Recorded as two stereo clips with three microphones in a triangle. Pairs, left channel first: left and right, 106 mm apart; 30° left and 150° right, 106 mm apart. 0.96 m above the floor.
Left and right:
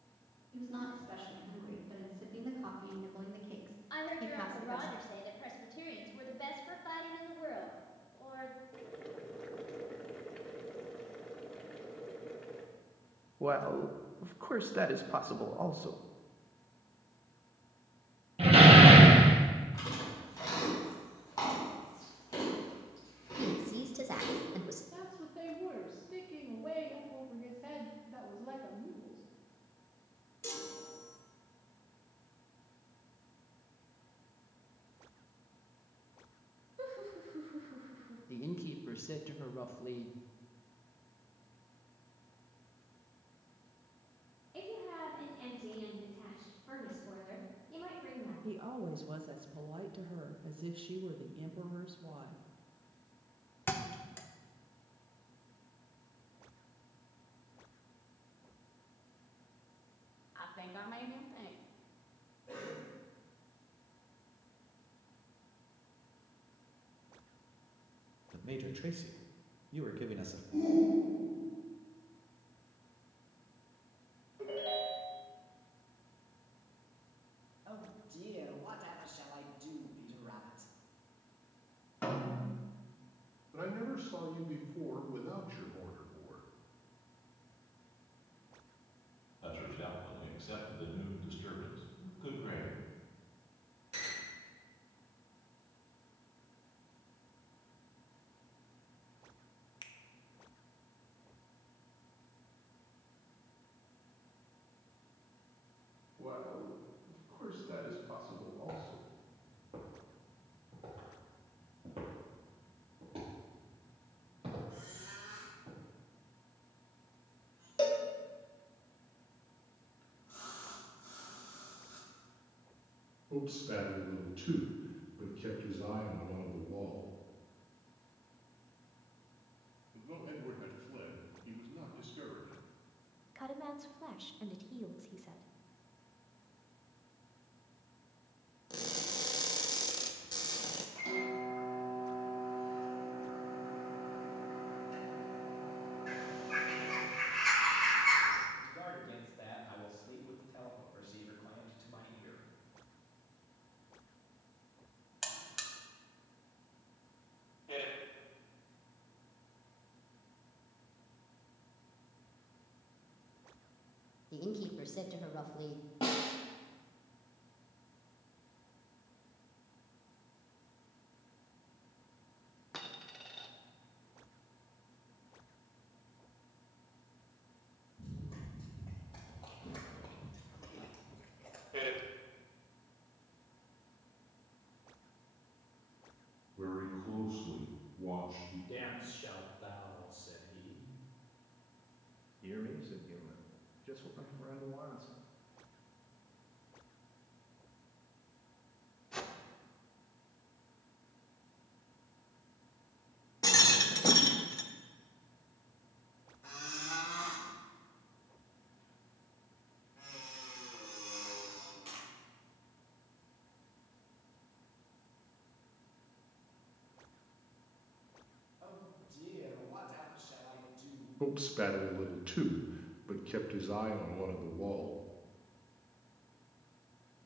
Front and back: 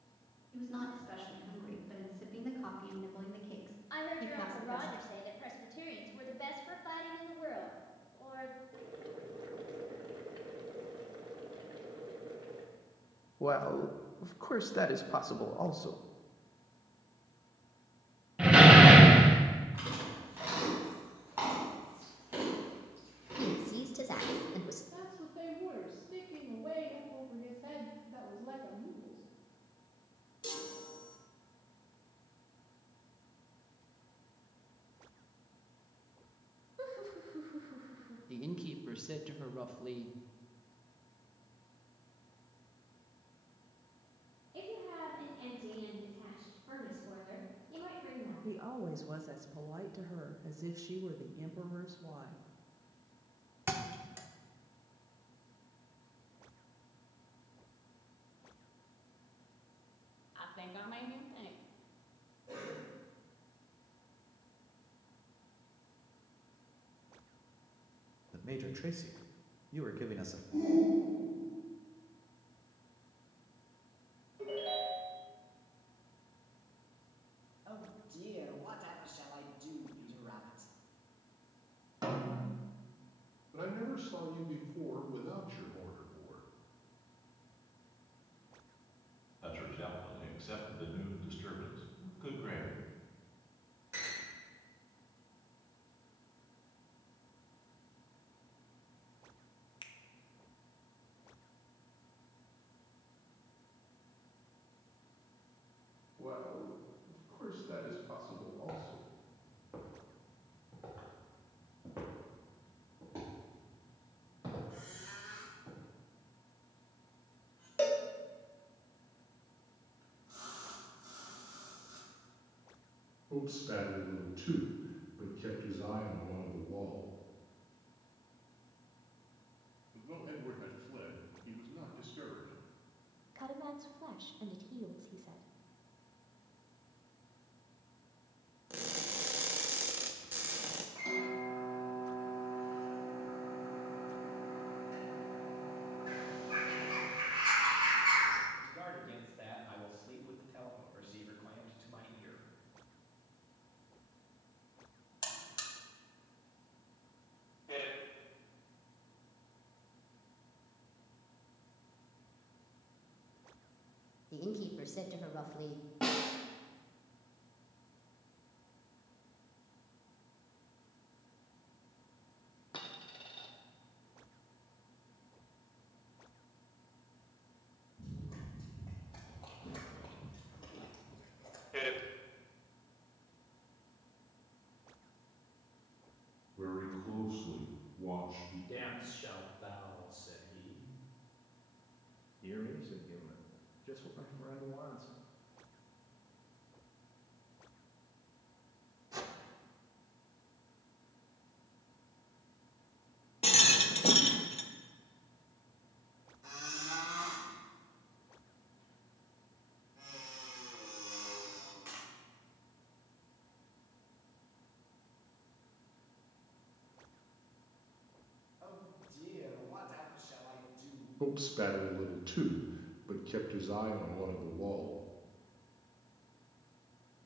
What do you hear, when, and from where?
0.5 s a woman speaking: 70° right, 4 m; by 4.9 s 40° left, 1.3 m
3.9 s a woman speaking: 65° left, 1.1 m
8.7 s boiling: 175° left, 0.8 m
13.4 s a man speaking: 25° right, 0.5 m
18.4 s a door slam: 70° right, 0.9 m
19.7 s chewing: 145° left, 4 m
23.4 s a woman speaking: 30° right, 0.8 m
24.9 s a woman speaking: 165° right, 1.1 m
30.4 s a chime: 35° left, 0.7 m
36.8 s laughter: 105° right, 1.6 m
38.3 s a woman speaking: 135° left, 0.6 m
44.5 s a woman speaking: 175° left, 2 m
48.4 s a woman speaking: 95° right, 0.6 m
53.7 s a thud: 150° left, 0.6 m
60.4 s a woman speaking: 30° left, 0.9 m
62.5 s a cough: 160° left, 4 m
68.3 s a man speaking: 85° right, 0.6 m
70.5 s a shout: 105° right, 4 m
74.4 s a ringtone: 135° right, 3 m
77.7 s a man speaking: 120° right, 1.4 m
82.0 s a snare drum: 160° left, 1.6 m
83.5 s a man speaking: 150° right, 1.6 m
89.4 s a man speaking: 110° left, 3.5 m
93.9 s a clink: 90° right, 2 m
99.8 s a finger snap: 55° left, 0.5 m
106.2 s a man speaking: 100° right, 4 m
108.7 s footsteps: 60° right, 4 m; by 115.7 s 105° right, 6.5 m
114.7 s a squeak: 40° right, 3.5 m
117.8 s a cowbell: 95° left, 1.0 m
120.0 s a splash: 160° left, 1.9 m
123.3 s a man speaking: 95° right, 4 m
129.9 s a man speaking: 110° right, 1.7 m
133.3 s a woman speaking: 175° right, 0.6 m
138.7 s crushing: 140° left, 0.6 m
140.9 s a microwave: 95° right, 1.9 m
146.1 s a bird: 175° left, 1.3 m
148.6 s a man speaking: 140° left, 2.5 m
155.2 s a buzzer: straight ahead, 1.1 m
157.7 s a man speaking: 75° left, 2 m
164.3 s a woman speaking: 70° left, 0.7 m
166.0 s a snare drum: 110° left, 1.8 m
172.7 s a dropped coin: straight ahead, 0.8 m
178.0 s running footsteps: 70° left, 3 m; by 182.1 s 15° right, 1.1 m
181.7 s a man speaking: 55° right, 0.9 m
186.6 s a man speaking: 110° right, 3 m
188.7 s a man speaking: 75° left, 2.5 m
192.4 s a man speaking: 20° right, 0.8 m
199.1 s a whoosh: 170° left, 0.7 m
203.4 s a rattle: 35° left, 0.5 m
206.4 s a squeak: 155° left, 3 m
211.8 s a dropped coin: 85° right, 1.1 m
218.6 s a man speaking: 85° right, 2.5 m
221.2 s a man speaking: 165° right, 0.8 m